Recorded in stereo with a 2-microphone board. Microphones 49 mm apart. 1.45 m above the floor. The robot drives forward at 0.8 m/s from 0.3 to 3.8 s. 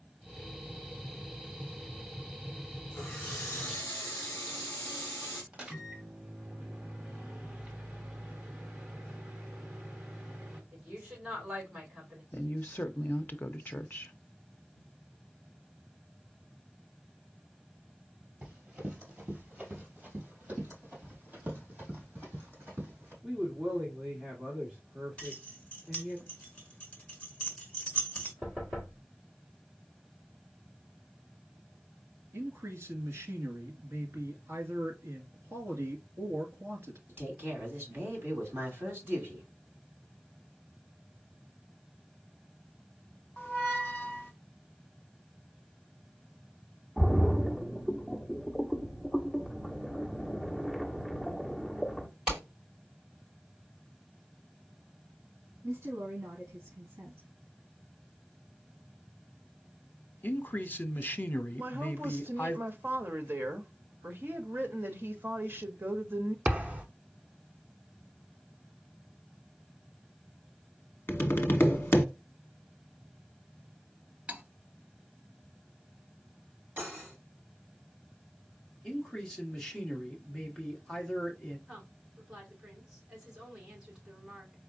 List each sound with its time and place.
2.9 s a running tap: 70° left (ahead or behind), 1.5 m; by 5.4 s 55° left (ahead or behind), 1.7 m
5.5 s a microwave: 25° right (ahead or behind), 1.2 m
10.7 s a woman speaking: 15° right (ahead or behind), 3.5 m
12.3 s a woman speaking: 40° left (ahead or behind), 0.5 m
18.4 s running footsteps: 20° right (ahead or behind), 1.7 m; by 23.1 s 35° right (ahead or behind), 3.5 m
23.2 s a man speaking: 15° right (ahead or behind), 1.3 m
25.2 s keys jangling: 30° left (ahead or behind), 1.1 m
28.4 s knocking: 5° right (ahead or behind), 1.9 m
32.3 s a man speaking: 60° right (ahead or behind), 1.5 m
37.1 s a woman speaking: 45° right (ahead or behind), 2.5 m
43.4 s a squeak: 35° left (ahead or behind), 1.0 m
47.0 s a splash: centre (ahead or behind), 1.1 m
52.3 s a clap: 10° right (ahead or behind), 4 m
55.6 s a woman speaking: 60° right (ahead or behind), 1.2 m
60.2 s a man speaking: 45° left (ahead or behind), 0.5 m
61.6 s a woman speaking: 50° right (ahead or behind), 0.8 m
66.5 s a thud: 30° right (ahead or behind), 0.8 m
71.1 s tapping: 50° left (ahead or behind), 0.8 m
74.3 s cutlery clinking: 30° right (ahead or behind), 0.6 m
76.8 s cutlery clinking: 40° right (ahead or behind), 3 m
78.8 s a man speaking: 15° left (ahead or behind), 1.1 m
81.7 s a woman speaking: 15° right (ahead or behind), 2.5 m